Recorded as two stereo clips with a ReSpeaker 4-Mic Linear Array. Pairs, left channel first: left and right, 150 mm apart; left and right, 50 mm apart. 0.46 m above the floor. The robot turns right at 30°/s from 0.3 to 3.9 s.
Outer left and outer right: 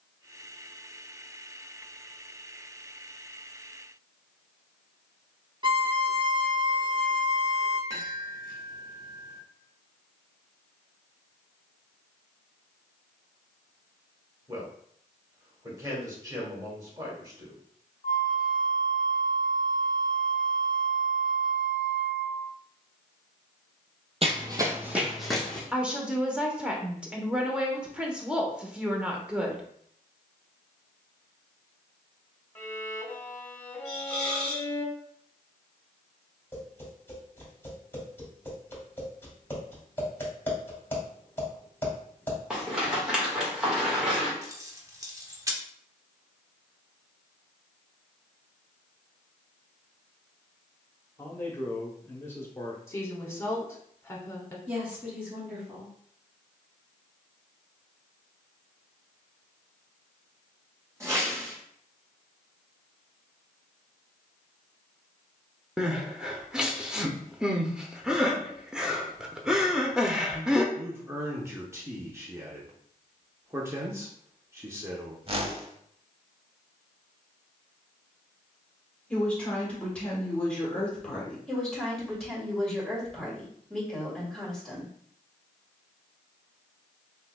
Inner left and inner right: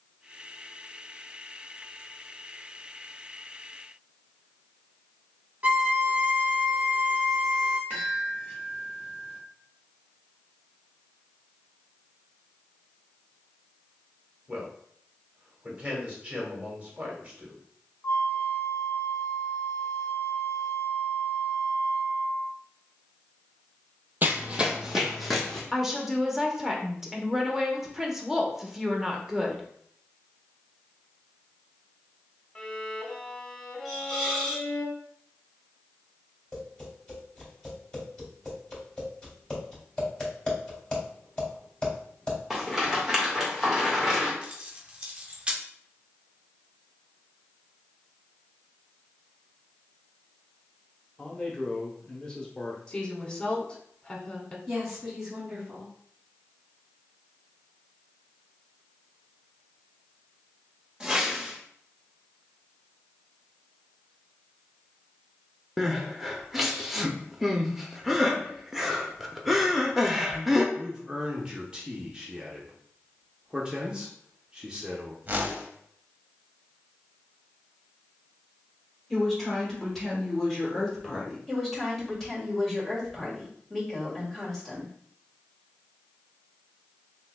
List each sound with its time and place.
5.6 s a violin: 35° right (ahead or behind), 0.8 m
7.9 s a chime: 20° right (ahead or behind), 2.0 m
14.5 s a man speaking: 25° right (ahead or behind), 1.9 m
18.0 s a flute: 65° left (ahead or behind), 0.5 m
24.2 s running footsteps: 45° right (ahead or behind), 0.8 m; by 25.6 s 5° left (ahead or behind), 1.5 m
25.7 s a woman speaking: 5° right (ahead or behind), 1.0 m
32.5 s a violin: 15° left (ahead or behind), 0.9 m
33.9 s a hiss: centre (ahead or behind), 2 m
36.5 s tapping: 15° left (ahead or behind), 2.5 m
42.5 s a rattle: 5° right (ahead or behind), 1.7 m
44.4 s keys jangling: 20° right (ahead or behind), 0.8 m
51.2 s a man speaking: 15° left (ahead or behind), 1.0 m
52.9 s a woman speaking: 15° left (ahead or behind), 1.2 m
54.7 s a woman speaking: 10° right (ahead or behind), 2.5 m
61.0 s a whoosh: 20° right (ahead or behind), 1.3 m
65.8 s crying: 5° right (ahead or behind), 0.6 m
70.8 s a man speaking: 20° right (ahead or behind), 0.7 m
75.3 s a whoosh: 40° right (ahead or behind), 0.7 m
79.1 s a woman speaking: 10° left (ahead or behind), 1.3 m
81.5 s a woman speaking: 5° left (ahead or behind), 2 m